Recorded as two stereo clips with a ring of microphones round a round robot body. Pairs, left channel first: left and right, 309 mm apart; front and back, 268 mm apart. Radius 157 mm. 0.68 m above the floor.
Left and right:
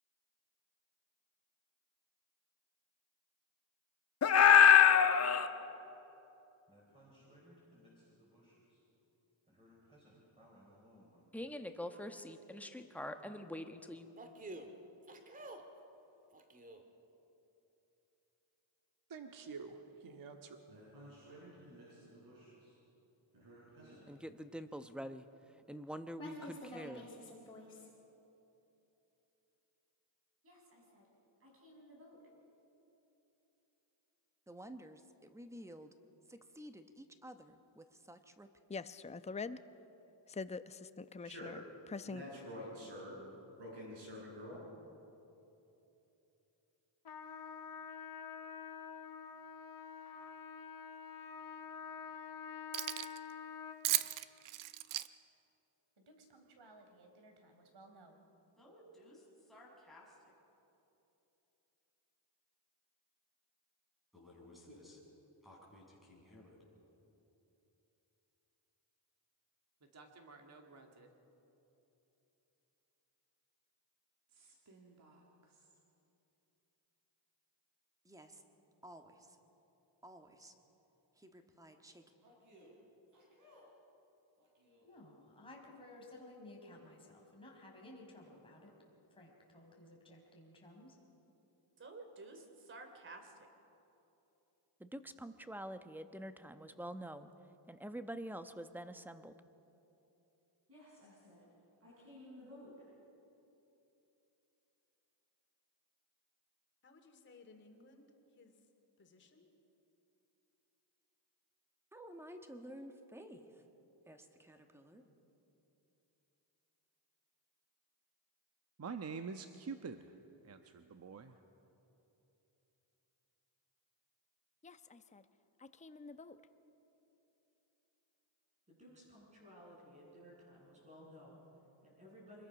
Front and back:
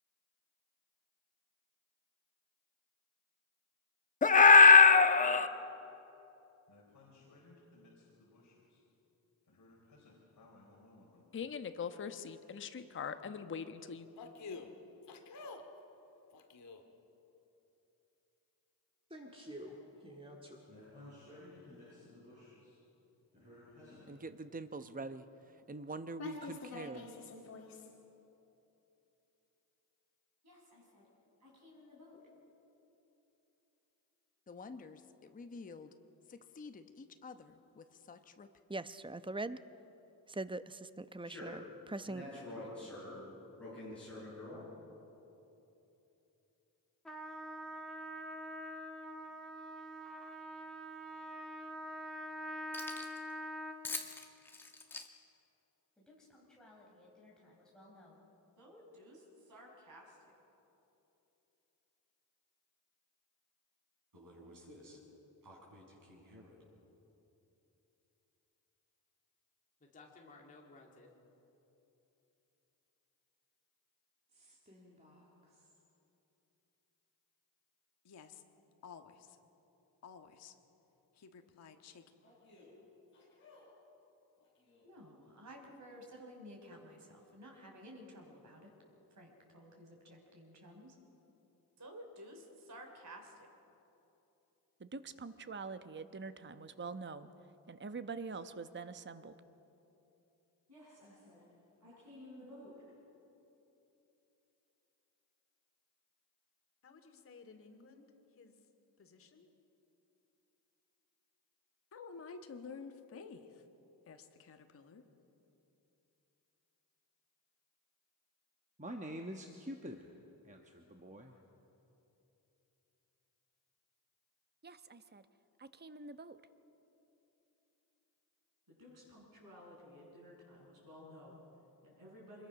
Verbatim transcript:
Paying a nickel for a seat in a streetcar and then waiting till you Fuck you. Fuck off. Fuck you. Thank you, he answered. And I plunged straight into the midst of the bushes and heard a peasant. And get the dimples ready and wonder we could the care. Very basis of voice. Yes, I said. I came in the boat. The wonders it revealed succeeded each other with such rapidity. Yes, Sir Ethelred, said the assistant commissioner, sure. pressing. That's right, sir, broke in the servant girl. The Duke's punctuality at dinner time was well known. So deuced sarcastic. The letter was this, Hawk made to King Herod. But Doctor Martineau grunted. Spinbox. Yes, always. Always. He replied, shaking. Fuck you. Fuck you. No, I prefer settling the account myself and not having any trouble about it, Frank told his objecting chums. So deuced sarcastic. The Duke's punctuality at dinner time was well known, and everybody else was then assembled. Yes, I said. I came in the boat. How would you say it in England? His position? How am I to learn faith? Asked the caterpillar. My name is Cupid, answered the boy. Yes, I said. I came in the boat. The Duke's punctuality at dinner time was well known, and everybody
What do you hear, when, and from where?
4.2 s a scream: 55° left, 1.2 m
6.7 s a man speaking: 20° right, 4.5 m
11.3 s a woman speaking: 5° left, 1.0 m
14.2 s a man speaking: 25° right, 1.8 m
19.1 s a woman speaking: 105° right, 1.4 m
20.7 s a man speaking: 110° right, 8 m
24.1 s a man speaking: 175° right, 0.5 m
26.2 s a woman speaking: 20° left, 2.5 m
30.4 s a woman speaking: 140° right, 6 m
34.5 s a woman speaking: 15° right, 0.9 m
38.7 s a woman speaking: 130° left, 0.5 m
41.2 s a man speaking: 85° right, 8.5 m
47.0 s a trumpet: 90° left, 1.6 m
52.7 s keys jangling: 80° right, 0.7 m
56.0 s a woman speaking: 90° right, 3 m
58.6 s a woman speaking: straight behind, 5.5 m
64.1 s a man speaking: straight behind, 6.5 m
69.8 s a man speaking: 60° right, 2 m
74.3 s a woman speaking: 115° right, 2.0 m
78.0 s a woman speaking: 10° right, 1.3 m
82.2 s a man speaking: 55° right, 7.5 m
84.8 s a woman speaking: 165° left, 4 m
91.8 s a woman speaking: 145° right, 2.5 m
94.8 s a woman speaking: 170° right, 0.7 m
100.7 s a woman speaking: 135° right, 6.5 m
106.8 s a woman speaking: 35° left, 2 m
111.9 s a woman speaking: 10° right, 1.3 m
118.8 s a man speaking: 120° right, 0.7 m
124.6 s a woman speaking: 150° left, 0.7 m
128.7 s a woman speaking: 160° right, 8 m